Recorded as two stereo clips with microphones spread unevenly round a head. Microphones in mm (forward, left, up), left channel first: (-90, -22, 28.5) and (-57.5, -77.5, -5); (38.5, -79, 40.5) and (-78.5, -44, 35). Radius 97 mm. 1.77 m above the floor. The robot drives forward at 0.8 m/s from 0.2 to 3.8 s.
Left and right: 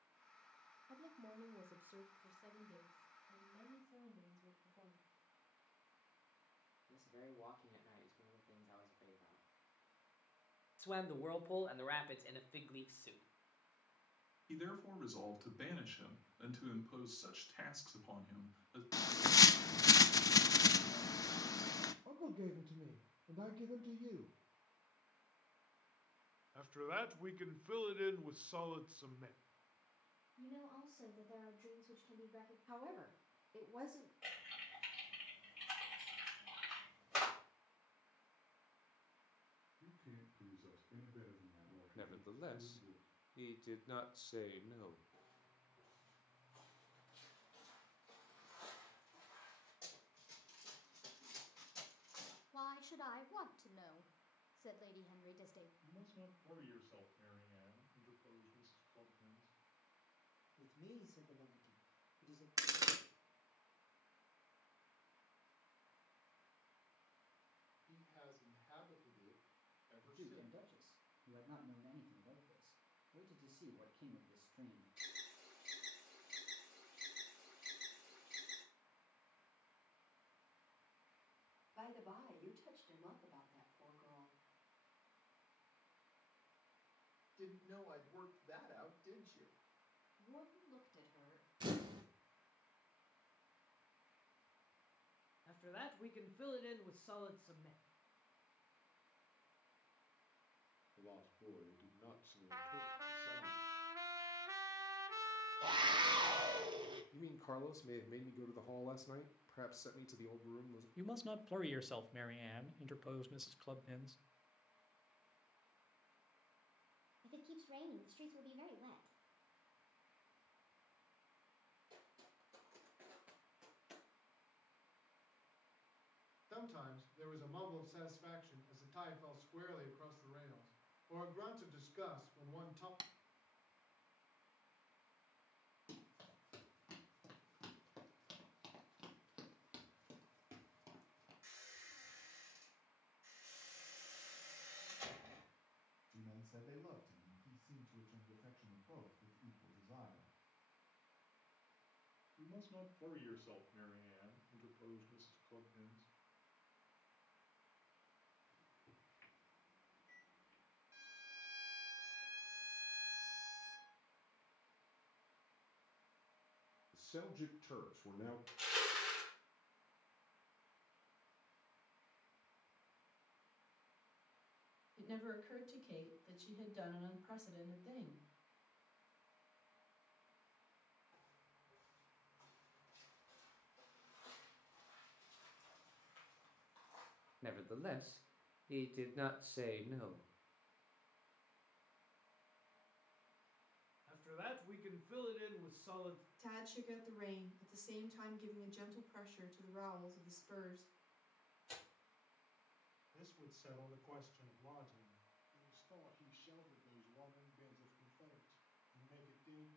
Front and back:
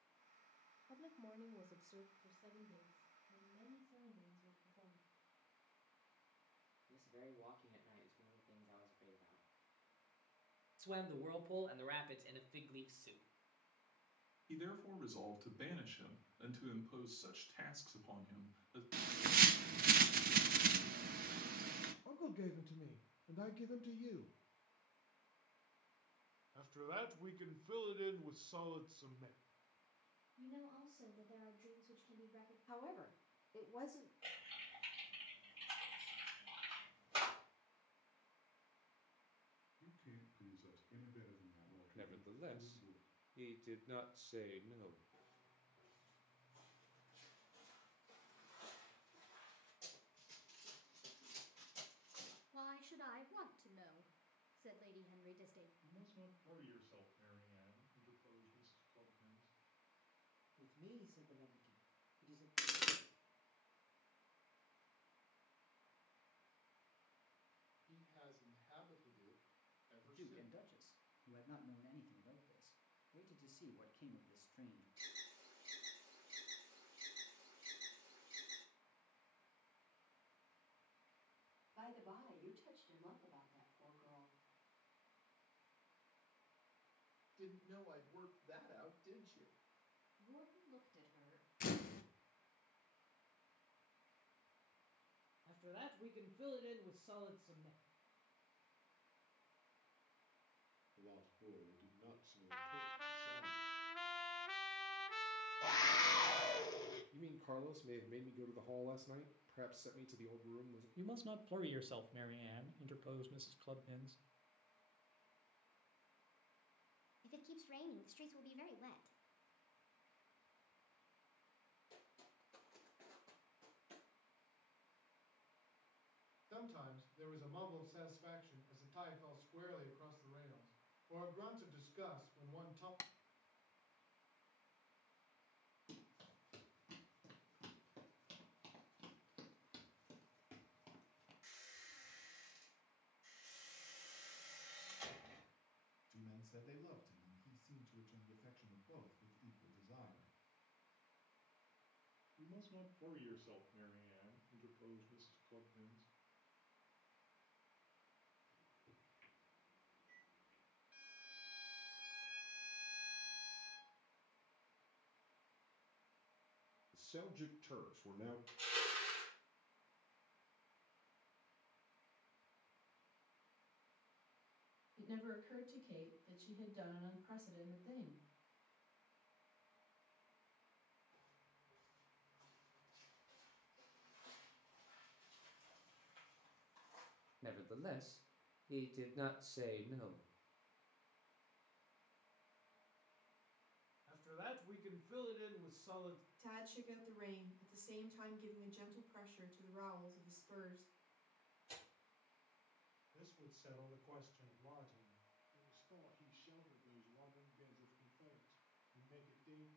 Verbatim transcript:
Public mourning was observed for seven days, and many ceremonies were performed. Yes, very walking at night is one of the things I was afraid about. Swam the whirlpool and the rapids in a fig leaf suit. He therefore resolved to banish him, and to impose such tasks upon him as... Uncle gave him to me, and I give him to you. After that, we can fill it in with solid cement. You know also that there are dreams which can be recognized. However, it wasn't... You can't please us any better than that, Walter. Nevertheless, he did not say no. Why should I want to know? Said Lady Henry disdainfully. You must not hurry yourself, Marianne, interposed Missus Plumpkins. With me, said the Lambkin, it is a... He has inhabited it ever since. Duke and Duchess, who had not known anything about this, waited to see what came of this dream. By the by, you touched him up about that poor girl. Didn't know I'd worked that out, did you? Gordon looked at her. After that, we can fill it in with solid cement. The lost boy did not seem impressed with the sound. You mean Carlos may have made me go to the hall last night? Perhaps sent me to the old room? Was it... You must not flurry yourself, Marianne, interposed Missus Clubpins. If it keeps raining, the streets will be very wet. Sometimes there was a mumble of satisfaction as the tie fell squarely across the rails, or a grunt of disgust when one tumbled. Two men said they loved him, and he seemed to return the affection of both with equal desire. You must not flurry yourself, Marianne, interposed Missus Clubpins. The Seljuk Turks were now... It never occurred to Kate that she had done an unprecedented thing. Nevertheless, he did not say no. After that, we can fill it in with solid... Tad shook out the rein, at the same time giving a gentle pressure to the rowels of his spurs. This would settle the question of lodging. It was thought he sheltered those wandering bands of Confederates and make it dig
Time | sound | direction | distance
0.9 | a woman speaking | 85° right | 0.9 m
6.9 | a man speaking | 105° left | 1.7 m
10.8 | a man speaking | 175° left | 1.3 m
14.5 | a man speaking | 155° right | 3.5 m
18.9 | a bird | 160° left | 0.5 m
22.1 | a man speaking | 15° right | 0.6 m
26.6 | a man speaking | 145° right | 0.7 m
30.4 | a woman speaking | 175° right | 2.5 m
32.7 | a woman speaking | 55° left | 0.8 m
34.2 | typing on a keyboard | 155° right | 4 m
39.8 | a man speaking | straight ahead | 1.8 m
42.0 | a man speaking | 110° left | 0.5 m
45.1 | footsteps | 90° left | 2.5 m
49.8 | running footsteps | straight behind | 5.5 m
52.5 | a woman speaking | 130° left | 0.8 m
55.8 | a man speaking | 165° right | 5.5 m
60.6 | a man speaking | 120° left | 1.4 m
62.6 | a crack | 100° right | 0.7 m
67.9 | a man speaking | 175° right | 4.5 m
70.0 | a man speaking | 20° right | 1.1 m
75.0 | an alarm | 145° right | 6 m
81.8 | a woman speaking | 160° right | 6 m
87.4 | a woman speaking | 170° right | 5 m
90.2 | a woman speaking | 140° left | 2.5 m
91.6 | a camera shutter | 25° right | 0.7 m
95.5 | a man speaking | 110° left | 0.6 m
101.0 | a man speaking | straight behind | 1.7 m
102.5 | a trumpet | 105° right | 0.8 m
105.6 | a scream | 70° right | 1.1 m
107.1 | a man speaking | 105° left | 0.7 m
111.0 | a man speaking | 150° right | 0.9 m
117.2 | a woman speaking | 20° right | 0.8 m
121.9 | footsteps | 30° right | 2 m
126.5 | a man speaking | 155° right | 5 m
133.0 | tapping | 85° right | 0.5 m
135.9 | running footsteps | 170° left | 4.5 m
141.4 | a squeak | 130° right | 2.5 m
146.1 | a man speaking | 20° left | 2 m
152.4 | a man speaking | 175° left | 3 m
158.5 | a microwave | 170° left | 4.5 m
160.9 | a violin | 120° right | 1.5 m
166.9 | a man speaking | 90° left | 0.9 m
168.5 | crushing | 160° right | 2.5 m
175.0 | a woman speaking | 145° right | 6 m
181.1 | footsteps | 160° left | 4 m
187.4 | a man speaking | 155° right | 0.7 m
194.1 | a man speaking | 135° right | 1.6 m
196.4 | a woman speaking | 150° right | 5.5 m
201.7 | tearing paper | 160° right | 4.5 m
203.1 | a man speaking | 150° right | 4 m
205.5 | a man speaking | 175° left | 3.5 m